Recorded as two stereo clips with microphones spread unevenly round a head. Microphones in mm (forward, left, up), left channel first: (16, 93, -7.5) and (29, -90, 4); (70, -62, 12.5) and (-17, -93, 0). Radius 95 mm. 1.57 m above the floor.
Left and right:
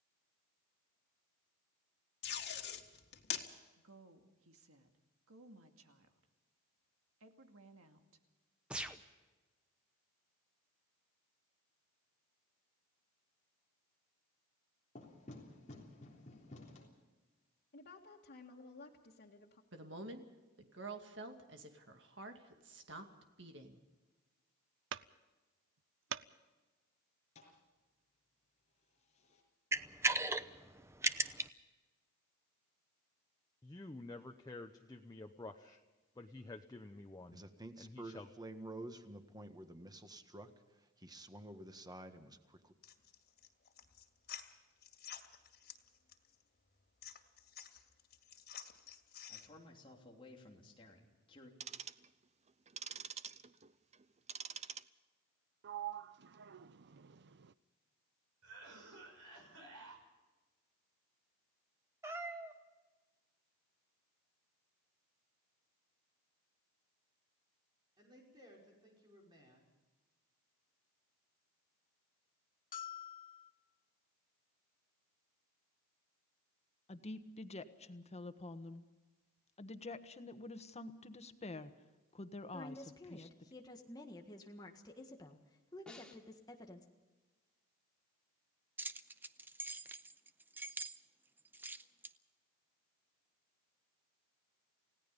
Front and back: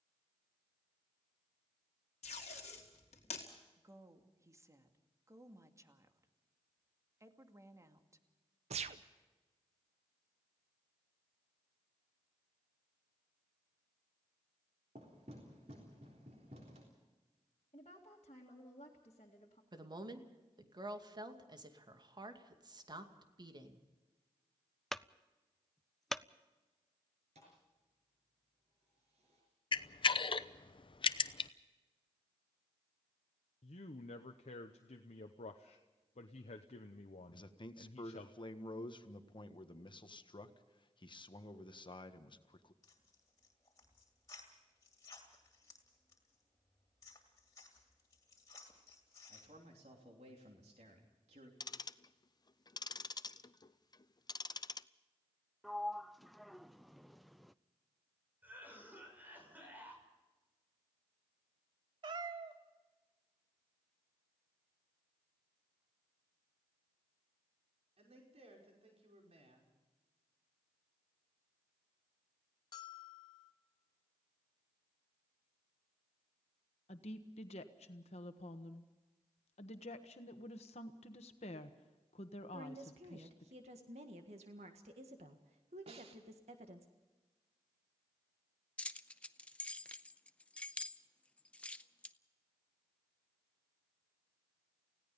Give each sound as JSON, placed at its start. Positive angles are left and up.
{"t": 2.2, "sound": "tape being pulled", "azimuth_deg": 65, "distance_m": 1.9}
{"t": 3.8, "sound": "a woman speaking", "azimuth_deg": -100, "distance_m": 2.5}
{"t": 8.7, "sound": "a gunshot", "azimuth_deg": -170, "distance_m": 0.8}
{"t": 14.9, "sound": "knocking", "azimuth_deg": 150, "distance_m": 3.5}
{"t": 17.7, "sound": "a woman speaking", "azimuth_deg": 60, "distance_m": 1.9}
{"t": 19.7, "sound": "a woman speaking", "azimuth_deg": -120, "distance_m": 2.5}
{"t": 24.9, "sound": "a clunk", "azimuth_deg": -70, "distance_m": 0.6}
{"t": 27.4, "sound": "a thud", "azimuth_deg": 155, "distance_m": 5.5}
{"t": 29.7, "sound": "a camera shutter", "azimuth_deg": -10, "distance_m": 0.8}
{"t": 33.6, "sound": "a man speaking", "azimuth_deg": 25, "distance_m": 0.9}
{"t": 37.3, "sound": "a man speaking", "azimuth_deg": -15, "distance_m": 1.6}
{"t": 42.8, "sound": "tearing paper", "azimuth_deg": 70, "distance_m": 2.0}
{"t": 49.3, "sound": "a man speaking", "azimuth_deg": 160, "distance_m": 3.0}
{"t": 51.6, "sound": "ticking", "azimuth_deg": -30, "distance_m": 0.7}
{"t": 55.6, "sound": "a sliding door", "azimuth_deg": -65, "distance_m": 0.6}
{"t": 58.4, "sound": "a cough", "azimuth_deg": -90, "distance_m": 6.5}
{"t": 62.0, "sound": "a cat meowing", "azimuth_deg": -155, "distance_m": 1.4}
{"t": 68.0, "sound": "a man speaking", "azimuth_deg": -155, "distance_m": 6.0}
{"t": 72.7, "sound": "a bell", "azimuth_deg": 55, "distance_m": 1.2}
{"t": 76.9, "sound": "a woman speaking", "azimuth_deg": 35, "distance_m": 1.4}
{"t": 82.5, "sound": "a woman speaking", "azimuth_deg": 165, "distance_m": 1.6}
{"t": 85.9, "sound": "a snare drum", "azimuth_deg": 180, "distance_m": 1.8}
{"t": 88.8, "sound": "keys jangling", "azimuth_deg": -25, "distance_m": 0.6}